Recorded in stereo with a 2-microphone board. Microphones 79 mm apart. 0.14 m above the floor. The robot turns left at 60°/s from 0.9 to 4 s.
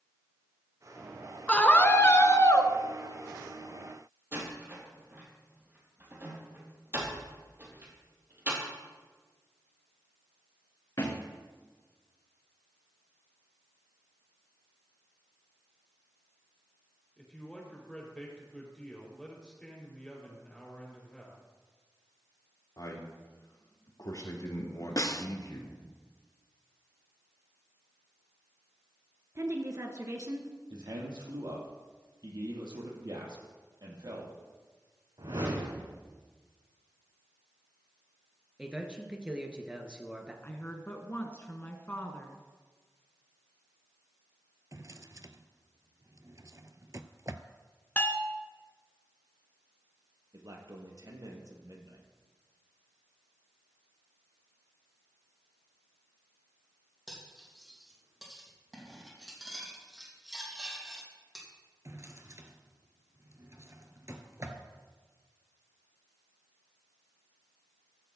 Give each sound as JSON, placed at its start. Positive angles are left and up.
{"t": 1.5, "sound": "a scream", "azimuth_deg": 160, "distance_m": 1.4}
{"t": 4.3, "sound": "a door slam", "side_deg": -30, "distance_m": 3.5}
{"t": 11.0, "sound": "a thud", "side_deg": 45, "distance_m": 3.0}
{"t": 17.2, "sound": "a man speaking", "side_deg": 10, "distance_m": 4.0}
{"t": 22.8, "sound": "a man speaking", "side_deg": 55, "distance_m": 3.5}
{"t": 25.0, "sound": "a snare drum", "side_deg": 50, "distance_m": 0.8}
{"t": 29.4, "sound": "a woman speaking", "side_deg": -40, "distance_m": 1.8}
{"t": 30.7, "sound": "a man speaking", "side_deg": -75, "distance_m": 3.5}
{"t": 35.2, "sound": "a whoosh", "side_deg": -75, "distance_m": 2.5}
{"t": 38.6, "sound": "a man speaking", "side_deg": -10, "distance_m": 1.9}
{"t": 40.4, "sound": "a woman speaking", "side_deg": 30, "distance_m": 1.3}
{"t": 44.7, "sound": "a drawer", "side_deg": -45, "distance_m": 0.6}
{"t": 48.0, "sound": "a bell", "side_deg": 25, "distance_m": 0.8}
{"t": 50.3, "sound": "a man speaking", "side_deg": -60, "distance_m": 2.5}
{"t": 57.1, "sound": "cutlery clinking", "side_deg": -5, "distance_m": 3.5}
{"t": 61.9, "sound": "a drawer", "side_deg": -40, "distance_m": 1.4}